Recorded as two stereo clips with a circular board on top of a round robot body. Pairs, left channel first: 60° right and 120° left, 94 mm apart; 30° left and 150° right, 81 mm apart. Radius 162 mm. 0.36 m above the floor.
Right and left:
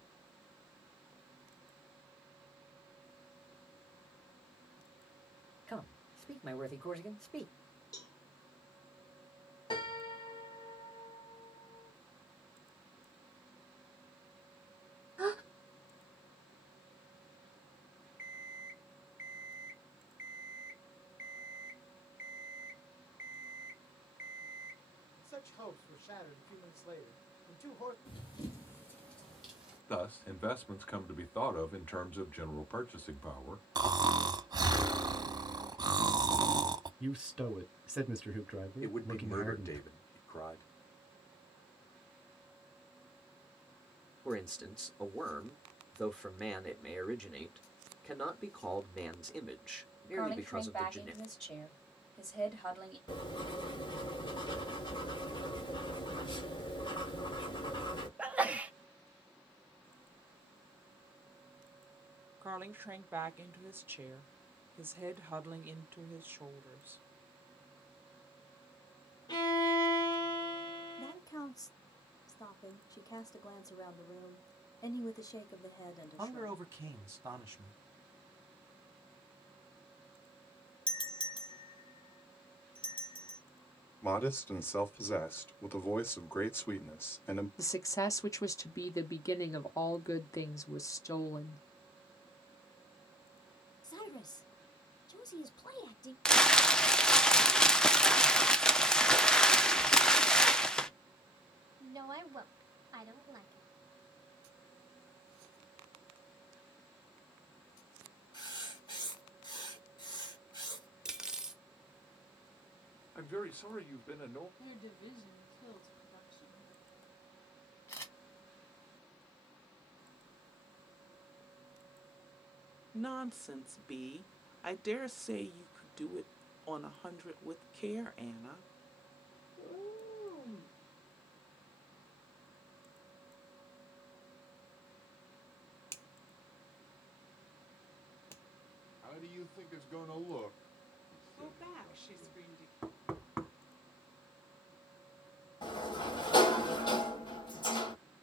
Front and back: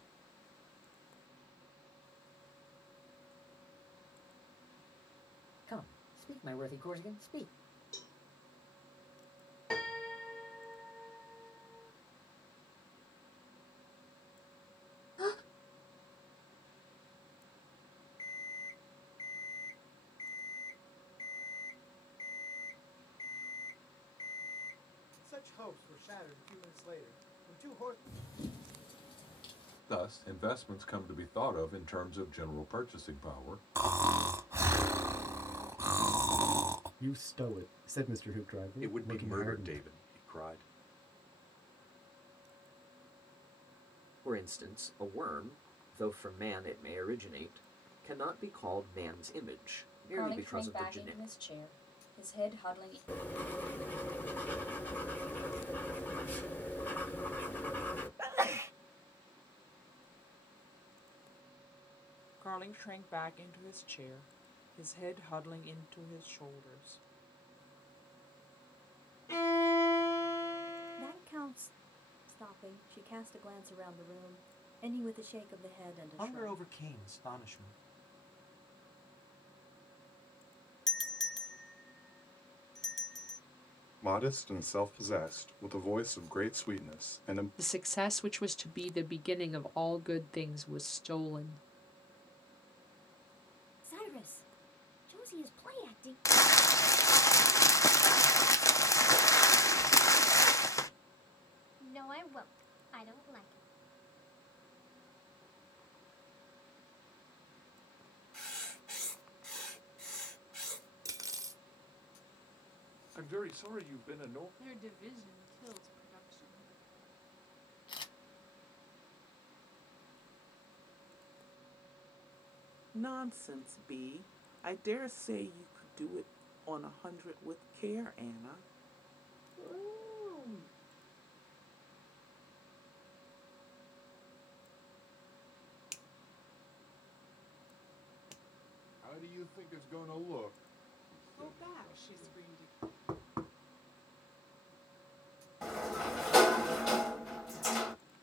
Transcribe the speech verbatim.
Come, speak, my worthy Corsican, speak. Such hopes were shattered a few minutes later when two horsemen. Thus, investments come to be thought of in terms of general purchasing power. You stow it, said Mister Hoopdriver. It would be murder, David, he cried. For instance, a worm, though from man it may originate, cannot be called man's image, merely because of the genetic. In his chair, his head huddling. Carling shrank back into his chair, his head huddling into his shoulders. That accounts. Stopping, she cast a glance around the room, ending with a shake of the head and a shrug. Hunger overcame astonishment. Modest and self-possessed, with a voice of great sweetness, and a the success which was to be the beginning of all good things was stolen. Cyrus, Josie is play acting. No, I won't. I don't like it. I'm very sorry you've been annoyed. Their division kills production. Nonsense, Bee. I dare say you could do it on a hundred with care, Anna. Ooh. How do you think it's going to look? Oh gosh, she screamed.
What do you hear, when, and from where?
5.7 s a man speaking: 25° left, 1.4 m
7.9 s a cowbell: 15° right, 1.6 m
9.7 s a piano: 50° right, 1.9 m
15.2 s a gasp: 45° left, 1.0 m
18.2 s an alarm clock: 45° left, 1.1 m
25.2 s a man speaking: 10° right, 1.9 m
28.1 s running footsteps: 25° right, 1.0 m; by 29.8 s 40° left, 1.4 m
29.9 s a man speaking: 10° left, 1.4 m
33.8 s snoring: 160° left, 0.7 m
37.0 s a man speaking: 165° right, 1.1 m
38.8 s a man speaking: 45° right, 1.4 m
44.2 s a man speaking: 135° right, 0.9 m
50.1 s a woman speaking: 20° left, 1.8 m
53.1 s writing: 35° right, 1.7 m
58.2 s a sneeze: 175° right, 0.9 m
62.4 s a woman speaking: 70° left, 0.9 m
69.3 s a violin: 20° right, 1.4 m
71.0 s a woman speaking: 90° right, 1.0 m
76.2 s a man speaking: 70° left, 1.9 m
80.9 s a doorbell: 55° right, 2 m
84.0 s a man speaking: 20° right, 1.2 m
87.6 s a woman speaking: 55° right, 0.9 m
93.8 s a woman speaking: 35° right, 1.2 m
96.2 s crumpling: 20° left, 0.7 m
101.8 s a woman speaking: 95° left, 1.1 m
108.3 s writing: 50° right, 2 m
111.0 s cutlery clinking: 160° right, 0.8 m
113.2 s a man speaking: 110° right, 1.1 m
114.6 s a woman speaking: 60° right, 1.7 m
117.9 s a camera shutter: 5° left, 0.8 m
122.9 s a woman speaking: 150° right, 0.8 m
129.6 s a cat meowing: 60° right, 1.0 m
135.9 s a finger snap: 75° right, 0.9 m
139.0 s a man speaking: 15° left, 1.4 m
141.4 s a woman speaking: 40° left, 1.7 m
142.8 s knocking: 155° right, 1.1 m
145.6 s a sliding door: 60° right, 1.3 m